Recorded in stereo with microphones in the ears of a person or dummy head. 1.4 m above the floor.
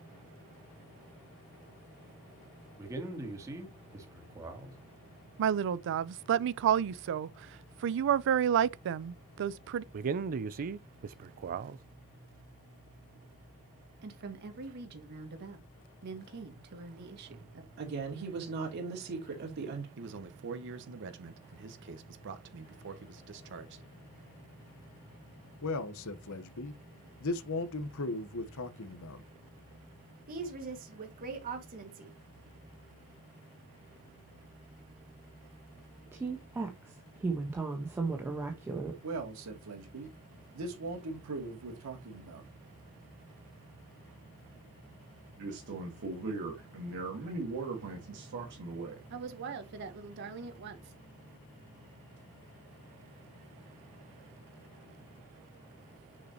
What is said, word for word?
Begin, do you see? Whispered Cloud. My little doves, let me call you so, for you are very like them, those pretty... Begin, do you see? Whispered Cloud. And from every region round about, men came to learn the issue of... Again, he was not in the secret of the under... He was only four years in the regiment, and his case was brought to me before he was discharged. Well, said Fledgeby, this won't improve with talking about it. These resisted with great obstinacy. T X, he went on, somewhat oracular. Well, said Fledgeby, this won't improve with talking about it. It is still in full vigor, and there are many water plants and stalks in the way. I was wild for that little darling at once.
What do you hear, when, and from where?
2.8 s a man speaking: 20° right (ahead or behind), 2.0 m
5.4 s a woman speaking: 65° right (ahead or behind), 0.5 m
9.9 s a man speaking: 40° right (ahead or behind), 0.6 m
14.0 s a woman speaking: 55° right (ahead or behind), 2.5 m
17.8 s a woman speaking: 55° right (ahead or behind), 3 m
20.0 s a man speaking: 65° right (ahead or behind), 1.3 m
25.6 s a man speaking: 75° left (ahead or behind), 1.0 m
30.3 s a woman speaking: 40° right (ahead or behind), 1.9 m
36.1 s a woman speaking: 10° right (ahead or behind), 1.1 m
39.0 s a man speaking: 80° right, 2.5 m
45.4 s a man speaking: 60° right (ahead or behind), 2 m
49.1 s a woman speaking: 55° right (ahead or behind), 1.6 m